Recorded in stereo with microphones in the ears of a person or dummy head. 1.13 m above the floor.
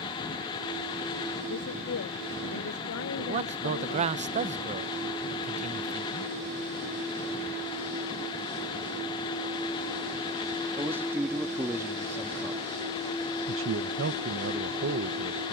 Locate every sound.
1.5 s a woman speaking: 65° left (ahead or behind)
3.2 s a man speaking: 30° right (ahead or behind)
10.8 s a man speaking: 20° right (ahead or behind)
13.5 s a man speaking: 60° right (ahead or behind)